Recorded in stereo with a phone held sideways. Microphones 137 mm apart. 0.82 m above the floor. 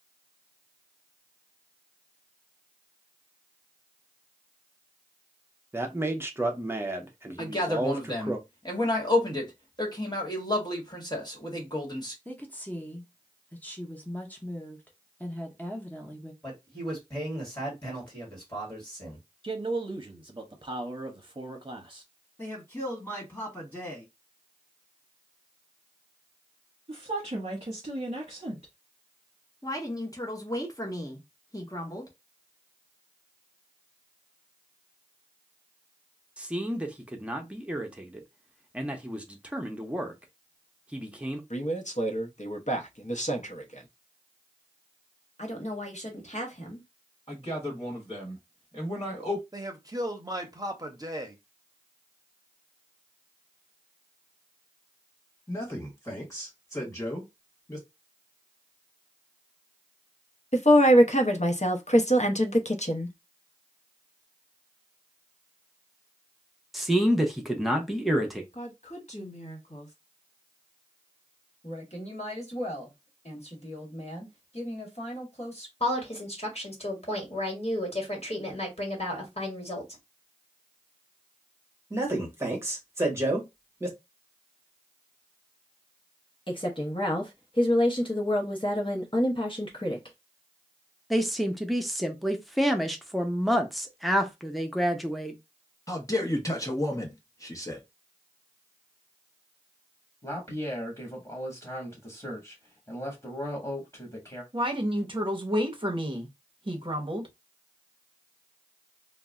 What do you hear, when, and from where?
5.7 s a man speaking: 20° right (ahead or behind), 0.6 m
7.4 s a man speaking: 30° left (ahead or behind), 1.1 m
12.2 s a woman speaking: 10° left (ahead or behind), 0.7 m
16.4 s a man speaking: 15° left (ahead or behind), 1.5 m
19.4 s a man speaking: 40° right (ahead or behind), 0.7 m
22.4 s a man speaking: 20° left (ahead or behind), 1.7 m
26.9 s a woman speaking: 50° right (ahead or behind), 0.9 m
29.6 s a woman speaking: 25° left (ahead or behind), 0.8 m
36.4 s a man speaking: 10° right (ahead or behind), 0.5 m
41.5 s a man speaking: 60° left (ahead or behind), 0.6 m
45.4 s a woman speaking: 55° left (ahead or behind), 1.1 m
47.3 s a man speaking: 35° left (ahead or behind), 1.3 m
49.5 s a man speaking: 25° right (ahead or behind), 0.7 m
55.5 s a man speaking: 20° left (ahead or behind), 1.6 m
60.5 s a woman speaking: 55° left (ahead or behind), 0.6 m
66.7 s a man speaking: centre (ahead or behind), 0.6 m
68.5 s a woman speaking: 60° left (ahead or behind), 1.3 m
71.6 s a woman speaking: 50° left (ahead or behind), 1.2 m
75.8 s a woman speaking: 50° left (ahead or behind), 1.2 m
81.9 s a man speaking: 20° right (ahead or behind), 1.3 m
86.5 s a woman speaking: 35° left (ahead or behind), 0.7 m
91.1 s a woman speaking: centre (ahead or behind), 0.5 m
95.9 s a man speaking: 25° left (ahead or behind), 0.8 m
100.2 s a man speaking: 20° left (ahead or behind), 1.0 m
104.5 s a woman speaking: 40° right (ahead or behind), 0.8 m